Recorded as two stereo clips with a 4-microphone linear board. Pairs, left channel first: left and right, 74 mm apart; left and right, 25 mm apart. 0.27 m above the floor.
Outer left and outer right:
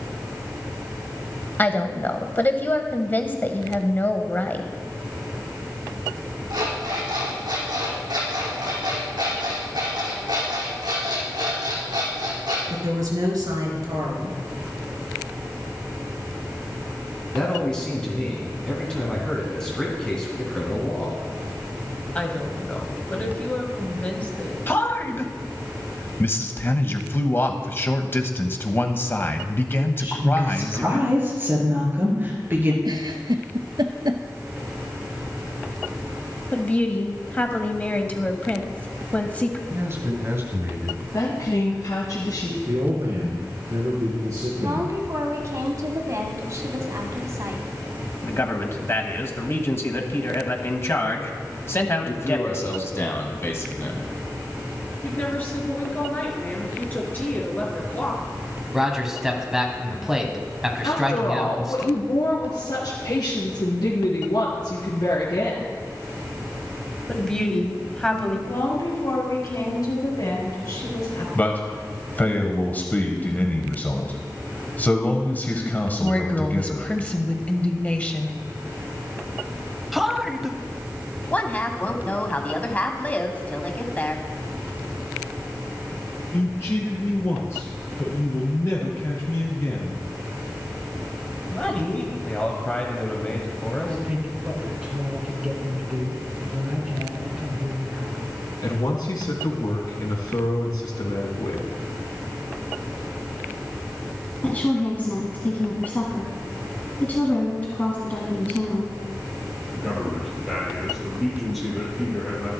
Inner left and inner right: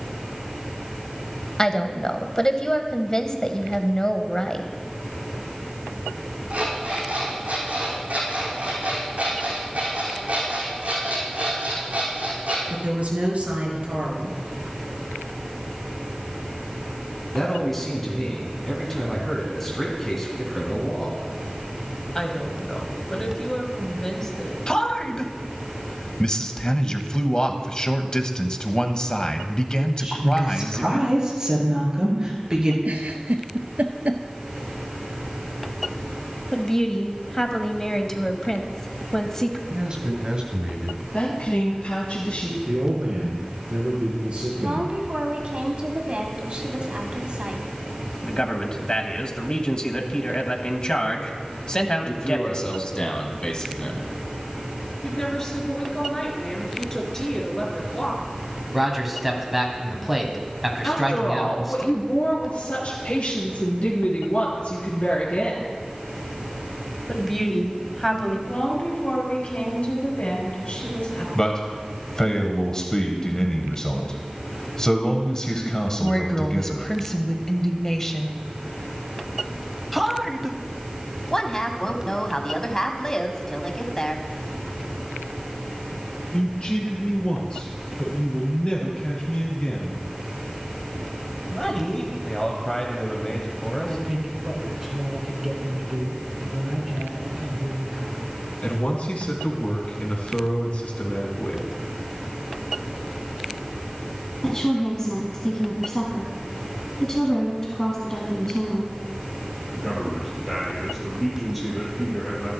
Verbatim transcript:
I don't know. But if you are convinced that you have no right, but there was no sign of Harlem. That always seemed to me, every time I heard it, a straight case for the criminal law. I don't know. But if you are convinced that... Hide! Missus Tanager flew off a short distance to one side and began to cry. Surprised, said Malcolm, beginning. But Beauty, happily married to her prince, went secret. Has been estimated. That clean pouch of the sheep. The old man never been considered. Long before we came to the bed, she was out of sight. The government, that is, the regency that Peter had left in charge, sent out to throw ourselves down, facing them. You'd never sleep a wink all night, ma'am, if you took tea at eleven o'clock. Roger stepped back from the plate after striking it out. After all, what you bore with such patience and dignity once, you could bear again. But Beauty, happily, long before we came to the bed, she was out. But fail or speed in any result. So long as his castle got together. Boy was crimson with indignation. Hide! One half won't know how the other half lives till they get there. You cheated me once, but you will never catch me again. Money? They all cried in an amazed chorus. And once he set to work in a thorough and systematic way. At Shoreham's was thinking of her supper. The children looked across the darkening channel. The government, that is, the regency that Peter had left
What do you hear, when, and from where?
1.6 s a woman speaking: 30° left (ahead or behind), 1.0 m
6.5 s an alarm clock: 75° right (ahead or behind), 5.5 m
12.7 s a woman speaking: 60° right (ahead or behind), 3.5 m
17.3 s a man speaking: 10° left (ahead or behind), 2.5 m
22.1 s a woman speaking: 20° left (ahead or behind), 1.6 m
24.7 s a man speaking: 30° left (ahead or behind), 1.1 m
30.0 s a woman speaking: 25° right (ahead or behind), 4 m
32.8 s a giggle: 80° right, 1.0 m
36.5 s a woman speaking: 20° left (ahead or behind), 1.4 m
39.7 s a man speaking: 35° right (ahead or behind), 2 m
41.1 s a woman speaking: 50° left (ahead or behind), 2.0 m
42.7 s a man speaking: 50° right (ahead or behind), 3 m
44.6 s a woman speaking: 45° right (ahead or behind), 1.9 m
48.2 s a man speaking: 35° left (ahead or behind), 1.5 m
52.0 s a man speaking: 35° left (ahead or behind), 2 m
55.0 s a woman speaking: 25° left (ahead or behind), 3.5 m
58.7 s a man speaking: 5° right (ahead or behind), 2 m
60.8 s a woman speaking: 65° left (ahead or behind), 3 m
67.1 s a woman speaking: 10° left (ahead or behind), 1.5 m
68.5 s a woman speaking: 55° left (ahead or behind), 5.5 m
71.3 s a man speaking: 25° left (ahead or behind), 1.3 m
76.0 s a woman speaking: 20° left (ahead or behind), 1.3 m
79.9 s a man speaking: centre (ahead or behind), 0.9 m
81.3 s a woman speaking: 20° left (ahead or behind), 1.3 m
86.3 s a man speaking: 40° left (ahead or behind), 5 m
91.5 s a man speaking: 20° left (ahead or behind), 1.2 m
93.8 s a man speaking: 15° right (ahead or behind), 3.5 m
98.6 s a man speaking: 65° left (ahead or behind), 2.5 m
104.4 s a woman speaking: 25° left (ahead or behind), 2 m
109.7 s a man speaking: centre (ahead or behind), 5.5 m